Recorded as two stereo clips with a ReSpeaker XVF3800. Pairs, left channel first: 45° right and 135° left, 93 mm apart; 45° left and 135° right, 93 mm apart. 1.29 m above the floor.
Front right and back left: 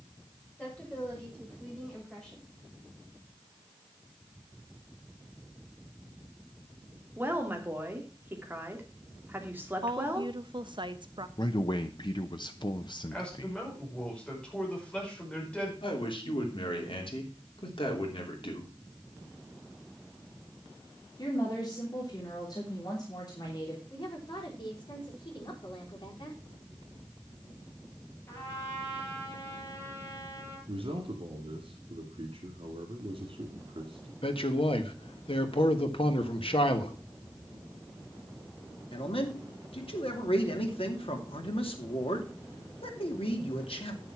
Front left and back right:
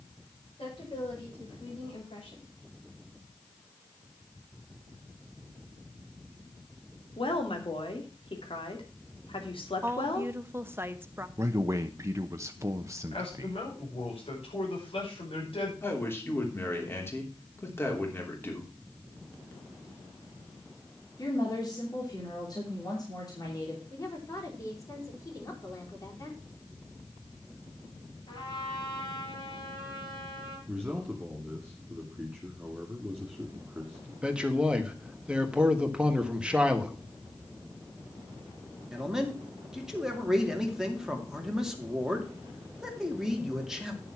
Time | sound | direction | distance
0.6 | a woman speaking | 35° left | 7.5 m
7.2 | a woman speaking | 65° left | 2.5 m
9.8 | a woman speaking | 160° left | 0.9 m
11.4 | a man speaking | 80° right | 0.7 m
13.1 | a man speaking | 35° left | 5 m
15.8 | a man speaking | 20° right | 3 m
21.2 | a woman speaking | straight ahead | 3 m
23.9 | a woman speaking | 5° right | 4.5 m
28.3 | a trumpet | 15° left | 6.5 m
30.7 | a man speaking | 150° left | 2.5 m
34.2 | a man speaking | 55° right | 1.5 m
38.9 | a man speaking | 50° right | 2.5 m